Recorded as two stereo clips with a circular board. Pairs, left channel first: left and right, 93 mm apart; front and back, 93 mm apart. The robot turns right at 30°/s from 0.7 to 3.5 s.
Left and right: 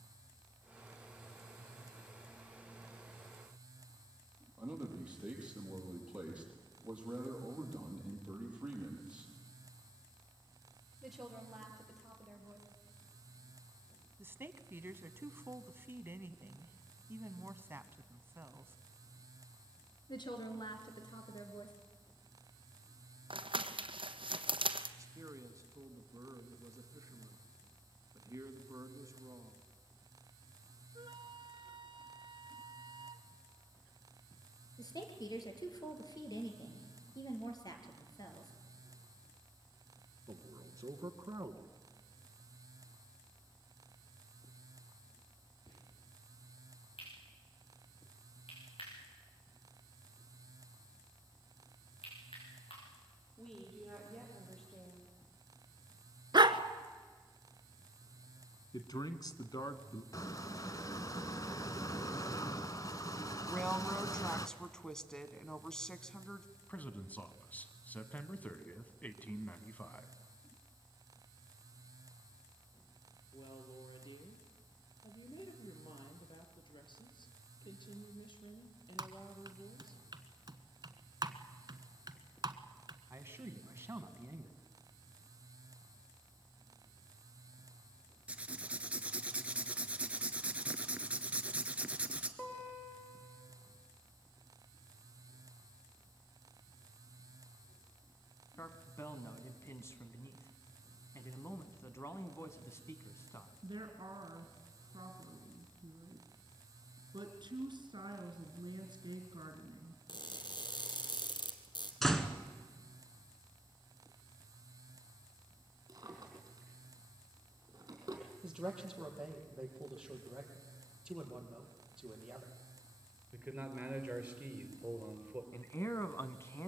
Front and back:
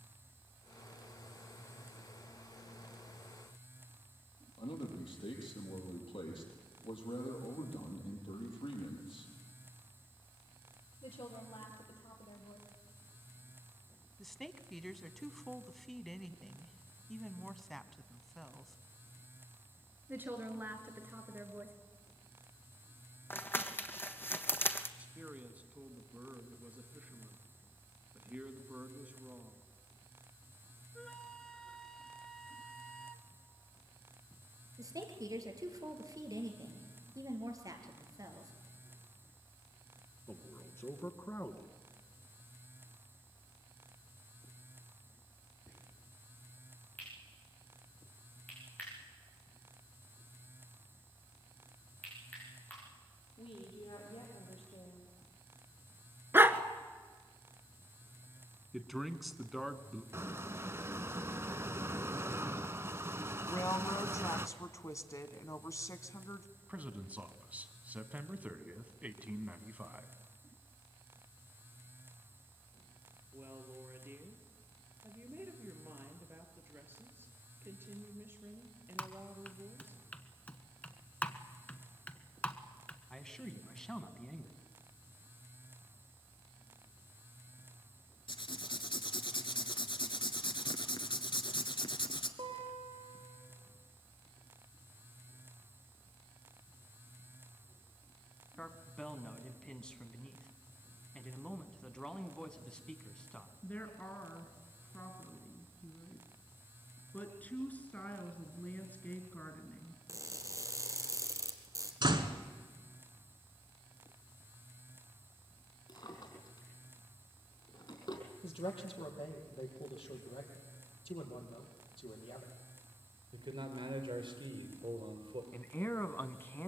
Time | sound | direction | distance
4.6 | a man speaking | 15° right | 5.5 m
11.0 | a woman speaking | straight ahead | 5 m
14.2 | a woman speaking | 85° right | 1.1 m
20.1 | a woman speaking | 115° left | 3 m
23.3 | crumpling | 65° right | 1.3 m
25.0 | a man speaking | 115° right | 1.8 m
30.9 | a flute | 85° right | 1.0 m
34.8 | a woman speaking | 130° left | 3.5 m
40.3 | a man speaking | 55° right | 1.7 m
45.7 | whispering | 60° left | 6.5 m
47.0 | cutlery clinking | 75° left | 9.5 m
53.4 | a woman speaking | 5° left | 5 m
56.3 | a dog barking | 115° right | 1.1 m
58.7 | a man speaking | 90° left | 1.4 m
60.1 | a squeak | 125° left | 1.0 m
63.5 | a woman speaking | 10° left | 1.4 m
66.7 | a man speaking | 130° left | 1.3 m
73.3 | a woman speaking | 115° left | 3.5 m
79.0 | typing on a keyboard | 70° right | 1.3 m
83.1 | a man speaking | 75° right | 1.8 m
88.3 | writing | 15° right | 1.4 m
92.4 | a guitar | 165° left | 6.5 m
98.6 | a man speaking | 70° left | 1.9 m
103.6 | a woman speaking | 70° right | 2.5 m
110.1 | crushing | 125° left | 2 m
112.0 | a door slam | 175° left | 1.8 m
115.9 | a drawer | 40° right | 4 m
118.4 | a man speaking | 10° right | 4.5 m
123.3 | a man speaking | 165° right | 3.5 m
125.5 | a man speaking | 50° left | 1.2 m